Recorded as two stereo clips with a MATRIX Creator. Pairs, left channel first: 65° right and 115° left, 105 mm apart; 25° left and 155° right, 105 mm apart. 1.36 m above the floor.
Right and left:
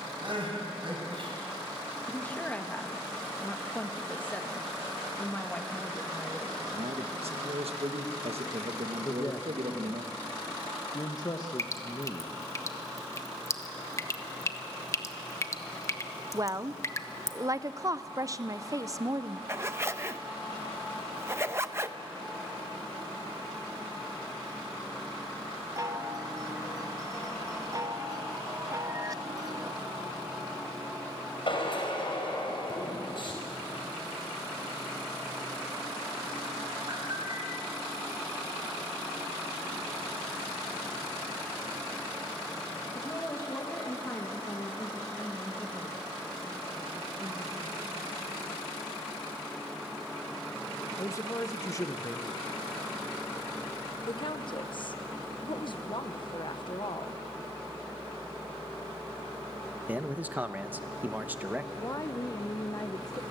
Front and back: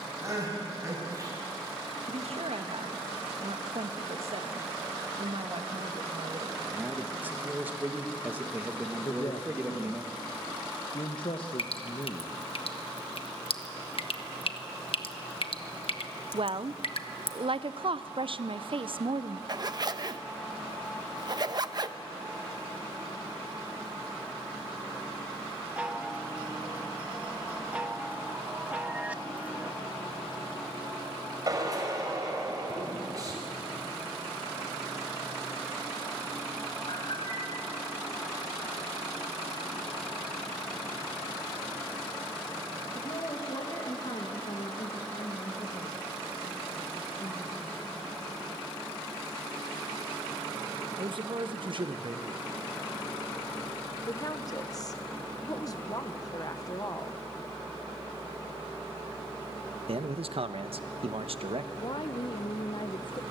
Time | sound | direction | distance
0.2 | crying | 145° left | 5.5 m
2.1 | a woman speaking | 140° right | 1.7 m
6.7 | a man speaking | 130° left | 1.6 m
9.0 | a man speaking | 10° right | 1.0 m
11.6 | dripping | 5° right | 1.0 m
16.3 | a woman speaking | 170° left | 0.6 m
19.5 | a zipper | 170° left | 0.7 m
25.8 | a chime | 135° left | 0.7 m
31.5 | a drill | 105° right | 4.5 m
36.9 | a bird | 65° left | 6 m
43.0 | a woman speaking | 10° right | 2 m
45.1 | a woman speaking | 15° left | 2.5 m
51.0 | a man speaking | 125° right | 1.2 m
54.1 | a woman speaking | 30° right | 1.0 m
59.9 | a man speaking | 175° right | 0.9 m
61.8 | a woman speaking | 10° right | 0.6 m